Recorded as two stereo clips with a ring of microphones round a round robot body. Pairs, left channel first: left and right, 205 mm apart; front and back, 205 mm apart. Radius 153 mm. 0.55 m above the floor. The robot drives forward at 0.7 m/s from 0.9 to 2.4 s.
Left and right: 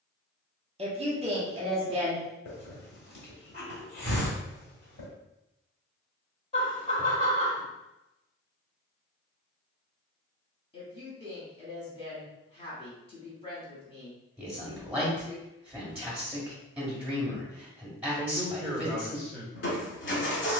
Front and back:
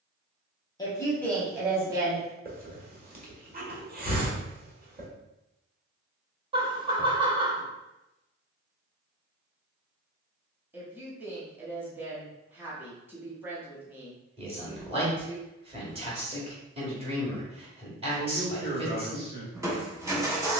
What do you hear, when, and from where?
0.8 s a woman speaking: 55° right, 1.3 m; by 2.2 s 135° right, 1.3 m
2.5 s a hiss: 135° left, 1.3 m
6.5 s laughter: 135° left, 0.9 m
10.7 s a woman speaking: 110° left, 1.2 m
14.4 s a man speaking: 165° right, 1.4 m
18.2 s a man speaking: 150° right, 2.0 m
19.5 s crushing: 105° left, 1.4 m